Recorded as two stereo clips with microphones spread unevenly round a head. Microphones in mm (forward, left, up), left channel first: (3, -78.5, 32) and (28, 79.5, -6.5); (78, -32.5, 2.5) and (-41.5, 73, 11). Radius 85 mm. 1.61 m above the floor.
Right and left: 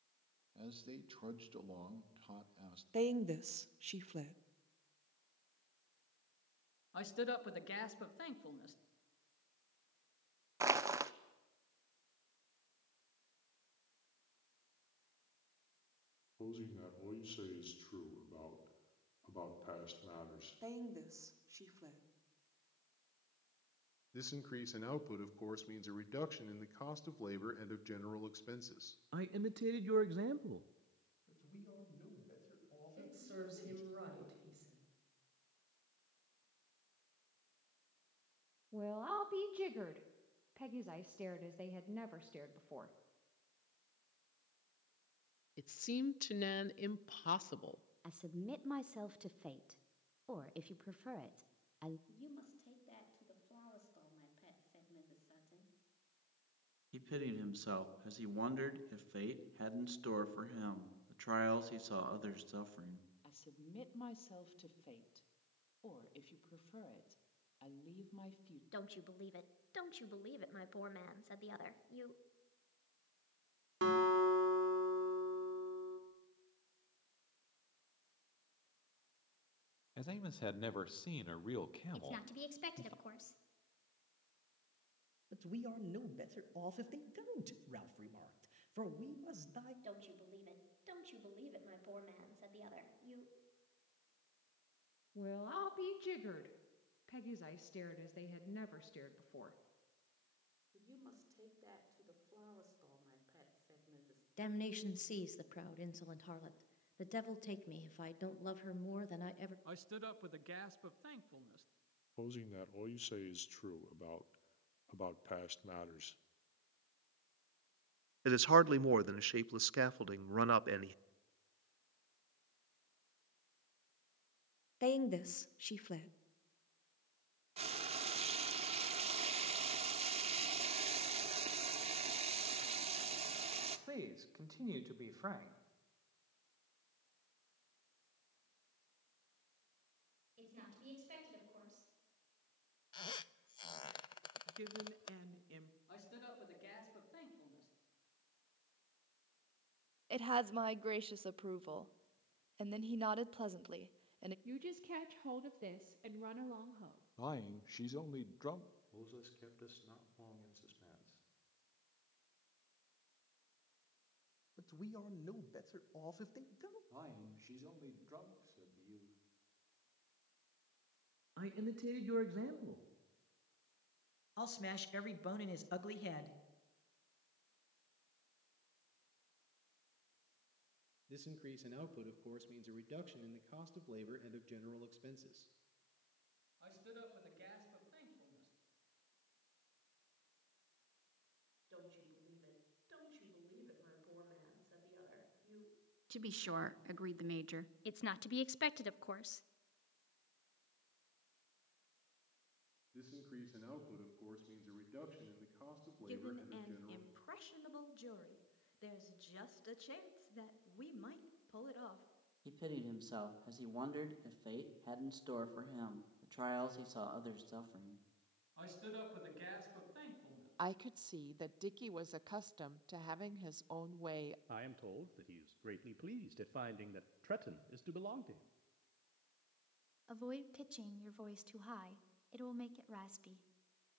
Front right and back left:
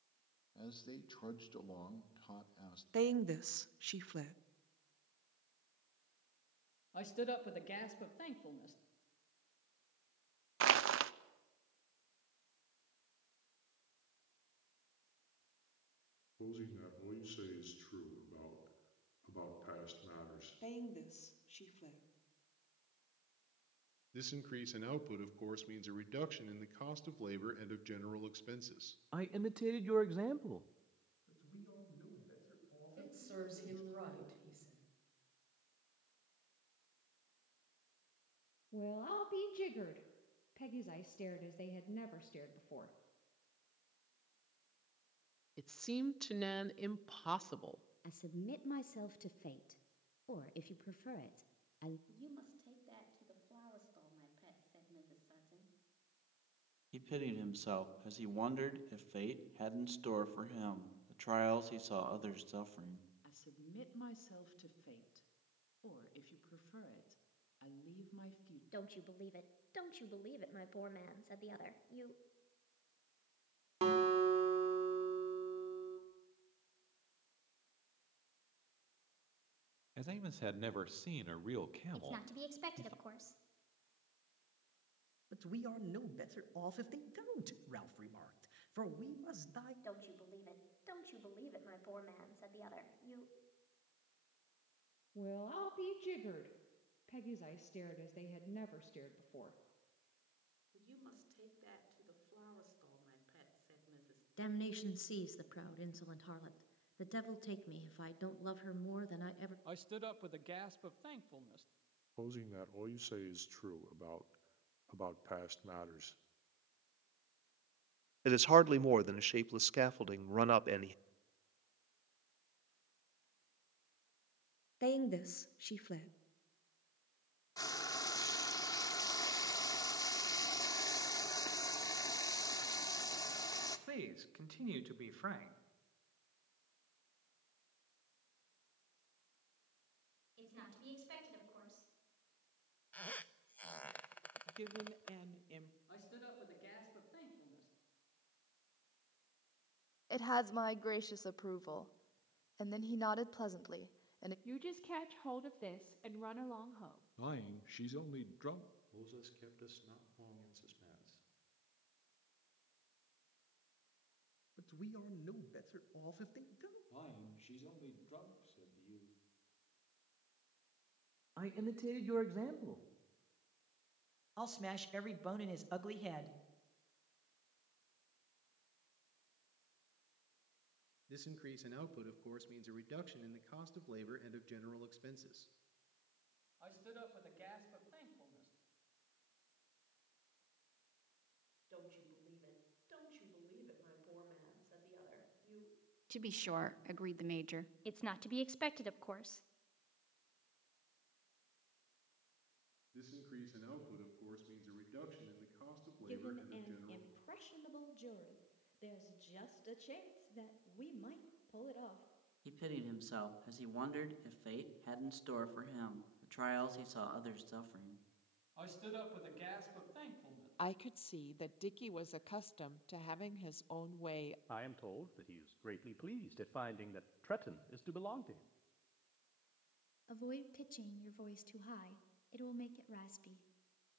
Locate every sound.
0.6 s a man speaking: 20° left, 2 m
2.9 s a woman speaking: 140° left, 0.9 m
6.9 s a man speaking: 95° right, 2.5 m
10.6 s crushing: 155° left, 0.9 m
16.4 s a man speaking: 40° right, 4 m
20.6 s a woman speaking: 5° left, 3 m
24.1 s a man speaking: 170° right, 1.4 m
29.1 s a man speaking: 55° left, 0.8 m
31.3 s a man speaking: 60° right, 8.5 m
33.0 s a woman speaking: 110° left, 10 m
38.7 s a woman speaking: 5° right, 1.6 m
45.6 s a woman speaking: 130° right, 0.8 m
48.0 s a woman speaking: 5° right, 1.0 m
52.1 s a woman speaking: 155° right, 4.5 m
56.9 s a man speaking: 90° left, 2.0 m
63.2 s a woman speaking: 45° right, 2.5 m
68.7 s a woman speaking: 90° right, 1.9 m
73.8 s a guitar: 90° left, 5 m
80.0 s a man speaking: 160° right, 1.0 m
81.9 s a woman speaking: 145° right, 2 m
85.3 s a man speaking: 130° left, 2 m
89.8 s a woman speaking: 35° left, 5 m
95.2 s a woman speaking: 95° right, 1.8 m
100.7 s a woman speaking: 155° left, 5 m
104.4 s a woman speaking: 55° right, 1.8 m
109.7 s a man speaking: 85° left, 1.1 m
112.2 s a man speaking: 150° right, 0.7 m
118.2 s a man speaking: 90° left, 0.6 m
124.8 s a woman speaking: 75° right, 1.1 m
127.6 s frying: 25° left, 1.7 m
133.9 s a man speaking: 150° left, 2.5 m
140.4 s a woman speaking: 130° left, 9 m
142.9 s a squeak: 120° right, 0.6 m
144.5 s a woman speaking: 85° left, 2 m
145.9 s a man speaking: 70° right, 5 m
150.1 s a woman speaking: 25° left, 0.7 m
154.4 s a woman speaking: 40° left, 1.2 m
157.2 s a man speaking: 35° right, 1.0 m
158.9 s a man speaking: 175° right, 4 m
164.6 s a man speaking: 30° right, 1.8 m
166.9 s a man speaking: 10° left, 5 m
171.4 s a man speaking: 65° left, 2 m
174.4 s a man speaking: 135° right, 2 m
181.1 s a man speaking: 135° left, 1.4 m
186.6 s a man speaking: 60° left, 9.5 m
191.7 s a woman speaking: 105° left, 8 m
196.1 s a woman speaking: 100° left, 1.2 m
197.8 s a woman speaking: 125° right, 0.8 m
202.9 s a man speaking: 165° left, 4 m
206.0 s a woman speaking: 95° right, 3 m
212.4 s a man speaking: 150° left, 2.5 m
218.6 s a man speaking: 90° left, 9.5 m
220.6 s a woman speaking: 15° left, 0.5 m
224.5 s a man speaking: 40° left, 0.9 m
230.1 s a woman speaking: 5° right, 2 m